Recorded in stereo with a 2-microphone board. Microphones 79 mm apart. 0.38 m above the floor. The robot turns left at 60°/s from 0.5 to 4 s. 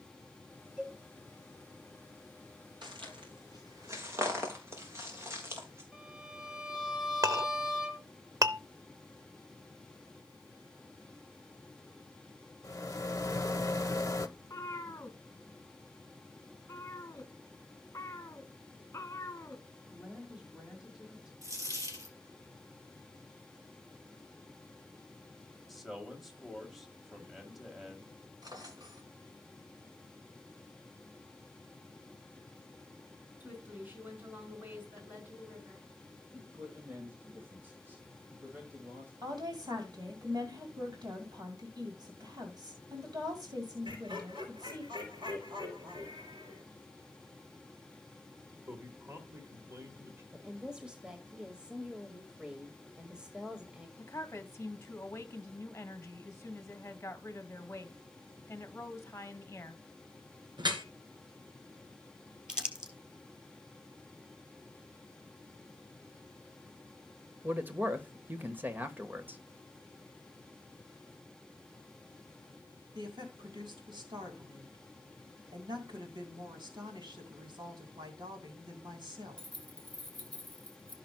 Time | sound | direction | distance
0.8 | a cowbell | 10° right (ahead or behind) | 3 m
2.8 | footsteps | 75° right (ahead or behind) | 5 m
5.9 | a violin | 10° right (ahead or behind) | 3 m
7.2 | a clink | 45° right (ahead or behind) | 0.6 m
12.6 | a rattle | 40° left (ahead or behind) | 0.9 m
14.4 | a cat meowing | 35° left (ahead or behind) | 1.8 m
19.9 | a woman speaking | 10° right (ahead or behind) | 5 m
21.4 | a dropped coin | 45° right (ahead or behind) | 3 m
25.7 | a man speaking | centre (ahead or behind) | 2 m
28.4 | a drawer | 55° right (ahead or behind) | 2 m
33.4 | a woman speaking | 20° right (ahead or behind) | 4.5 m
36.3 | a man speaking | 25° right (ahead or behind) | 1.9 m
39.2 | a woman speaking | 60° right (ahead or behind) | 2.5 m
43.8 | laughter | 75° right (ahead or behind) | 5 m
48.7 | a man speaking | 35° right (ahead or behind) | 1.7 m
50.3 | a woman speaking | 10° right (ahead or behind) | 1.6 m
54.0 | a woman speaking | 30° left (ahead or behind) | 1.7 m
60.6 | dripping | 65° right (ahead or behind) | 2 m
62.5 | crumpling | 10° right (ahead or behind) | 2 m
67.4 | a man speaking | 25° right (ahead or behind) | 1.1 m
73.0 | a woman speaking | 70° right (ahead or behind) | 3 m
79.4 | keys jangling | 20° left (ahead or behind) | 1.8 m